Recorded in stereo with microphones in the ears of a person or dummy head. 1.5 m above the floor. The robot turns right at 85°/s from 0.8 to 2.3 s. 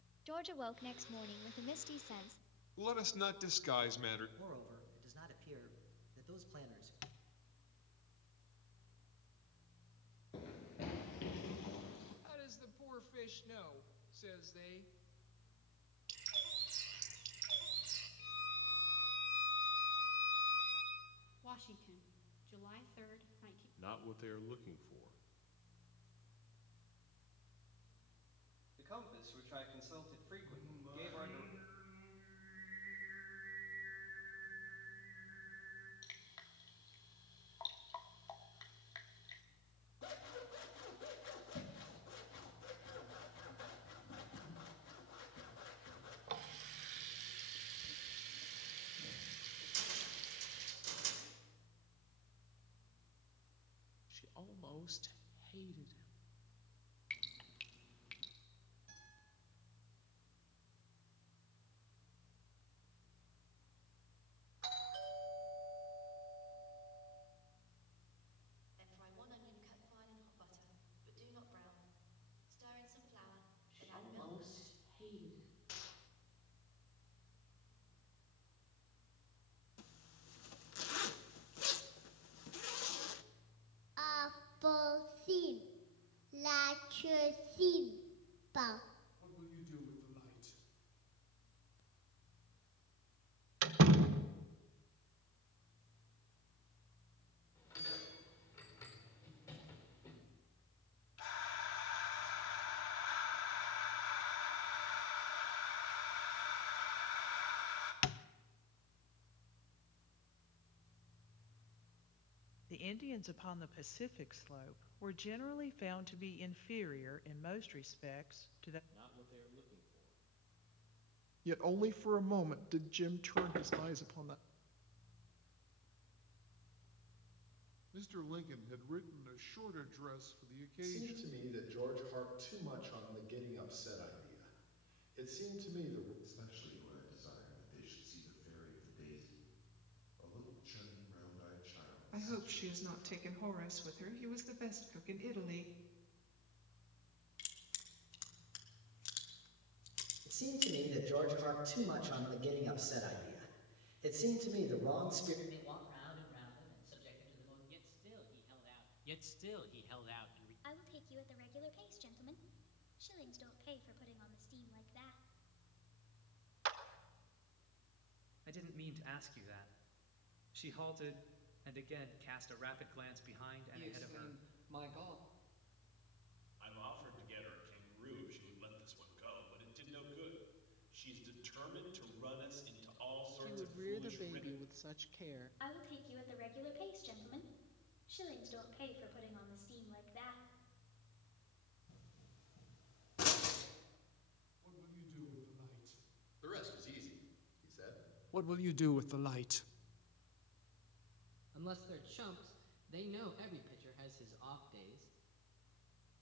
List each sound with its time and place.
0.3 s a woman speaking: 5° right, 0.7 m; by 2.4 s 125° left, 0.7 m
2.8 s a man speaking: 85° left, 1.1 m
4.4 s a man speaking: 70° right (ahead or behind), 2 m
7.0 s tapping: 80° left, 0.7 m
10.3 s running footsteps: 20° left (ahead or behind), 1.6 m; by 12.1 s 65° left (ahead or behind), 3.5 m
12.2 s a woman speaking: 70° left (ahead or behind), 1.4 m
16.1 s a bird: 65° right (ahead or behind), 2 m
18.2 s a violin: 25° left (ahead or behind), 5.5 m
21.4 s a woman speaking: 40° left (ahead or behind), 2 m
23.8 s a man speaking: 60° left (ahead or behind), 1.1 m
28.8 s a man speaking: 15° right (ahead or behind), 4 m
30.4 s singing: 15° right (ahead or behind), 8.5 m
36.0 s dripping: 20° left (ahead or behind), 1.6 m
40.0 s scissors: 60° left (ahead or behind), 3 m
46.3 s a running tap: 35° right (ahead or behind), 0.5 m
49.7 s a cupboard door: 75° right (ahead or behind), 4 m
54.1 s a woman speaking: 15° left (ahead or behind), 1.3 m
57.1 s dripping: 5° left (ahead or behind), 1.1 m
58.9 s a guitar: 45° right (ahead or behind), 7.5 m
64.6 s a doorbell: 60° right (ahead or behind), 6.5 m
68.8 s a woman speaking: 80° right, 6.5 m
73.7 s a woman speaking: 5° left (ahead or behind), 4.5 m
75.7 s a gunshot: 85° left, 1.4 m
79.8 s a zipper: 80° left, 1.0 m
84.0 s singing: 60° right (ahead or behind), 1.1 m
89.2 s a man speaking: 75° left (ahead or behind), 9.5 m
93.6 s a door slam: 80° right, 1.2 m
97.5 s a bell: 15° left (ahead or behind), 4.5 m
101.2 s breathing: 80° left, 2.5 m
108.0 s tapping: 85° left, 0.5 m
112.7 s a woman speaking: 35° left (ahead or behind), 0.6 m
118.9 s a man speaking: 30° right (ahead or behind), 2 m
121.5 s a woman speaking: 40° right (ahead or behind), 0.6 m
123.4 s knocking: 35° right (ahead or behind), 0.6 m
127.9 s a man speaking: 55° right (ahead or behind), 1.1 m
130.8 s a man speaking: 45° right (ahead or behind), 4.5 m
136.2 s a man speaking: 70° left (ahead or behind), 8.5 m
142.1 s a woman speaking: 50° right (ahead or behind), 2.5 m
147.4 s crushing: 75° left (ahead or behind), 2.5 m
150.2 s a man speaking: 85° right, 5 m
155.4 s a man speaking: 40° left (ahead or behind), 9.5 m
157.7 s a man speaking: 45° right (ahead or behind), 3 m
159.1 s a man speaking: 80° left, 1.5 m
160.6 s a woman speaking: 65° left (ahead or behind), 2.5 m
166.7 s a clap: 65° right (ahead or behind), 1.2 m
168.5 s a man speaking: 55° right (ahead or behind), 1.7 m
173.7 s a man speaking: 40° right (ahead or behind), 3 m
176.6 s a man speaking: 75° right (ahead or behind), 6.5 m
183.4 s a woman speaking: 15° right (ahead or behind), 0.8 m
185.6 s a woman speaking: 40° left (ahead or behind), 4 m
191.9 s a pop: 85° left, 2.0 m
194.6 s a man speaking: 60° right (ahead or behind), 8 m
196.4 s a man speaking: 80° left, 6 m
198.3 s a man speaking: 80° left, 0.6 m
201.5 s a man speaking: 75° right (ahead or behind), 1.3 m